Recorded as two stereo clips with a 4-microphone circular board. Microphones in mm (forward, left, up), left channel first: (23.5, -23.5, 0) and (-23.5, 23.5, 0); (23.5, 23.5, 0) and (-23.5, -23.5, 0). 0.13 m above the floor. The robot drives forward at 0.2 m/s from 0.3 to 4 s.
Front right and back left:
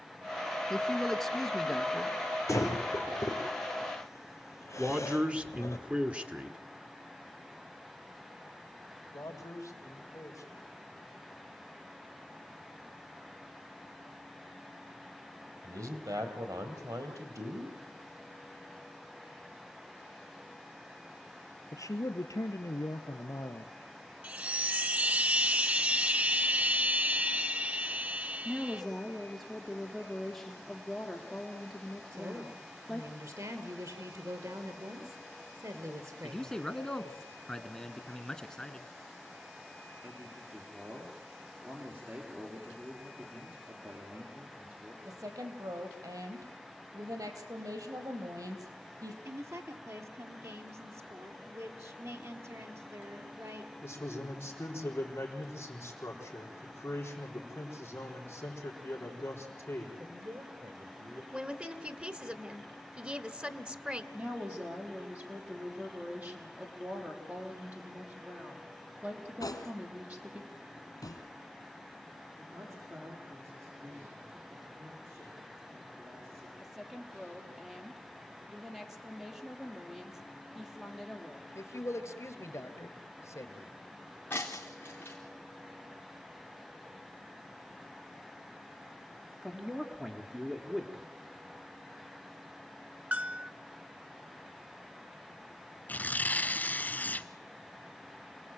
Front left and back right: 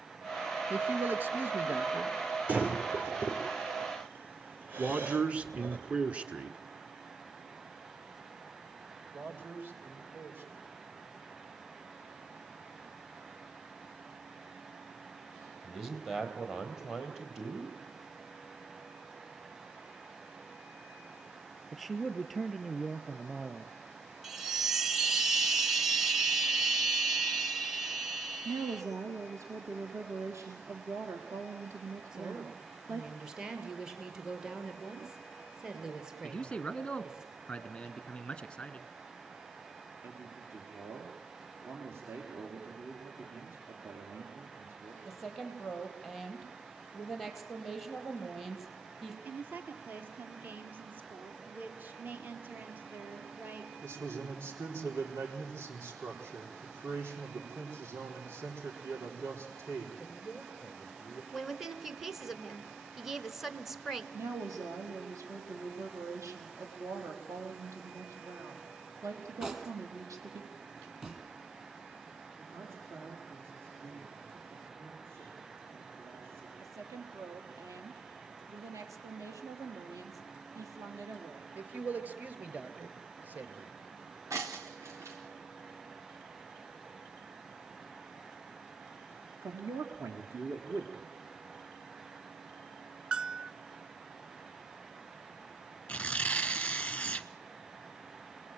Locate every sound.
0.7 s a man speaking: 120° right, 1.2 m; by 2.1 s 135° right, 1.3 m
2.5 s breathing: 75° right, 3.5 m; by 5.8 s 80° right, 3.5 m
4.8 s a man speaking: 175° right, 1.3 m
9.1 s a man speaking: 80° right, 4 m
15.6 s a man speaking: 140° left, 4 m
21.7 s a man speaking: 50° right, 2.5 m
24.2 s a chime: 145° left, 1.3 m
28.4 s a woman speaking: 135° right, 1.9 m
32.1 s a woman speaking: 150° left, 2.5 m
36.2 s a man speaking: 15° left, 1.1 m
40.0 s a man speaking: 175° right, 4 m
45.0 s a woman speaking: 135° left, 3 m
49.2 s a woman speaking: 170° left, 3 m
53.8 s a man speaking: 100° right, 5 m
60.0 s a man speaking: 155° left, 2.5 m
61.3 s a woman speaking: 145° left, 1.1 m
64.1 s a woman speaking: 160° right, 4.5 m
69.4 s cutlery clinking: 55° right, 2.5 m
72.4 s a man speaking: straight behind, 8 m
76.6 s a woman speaking: 140° right, 3 m
81.5 s a man speaking: 80° right, 2.5 m
84.3 s breaking glass: 100° right, 3.5 m
89.4 s a man speaking: 150° right, 1.8 m
93.1 s a bell: 165° left, 0.7 m
95.9 s tearing paper: 5° right, 0.7 m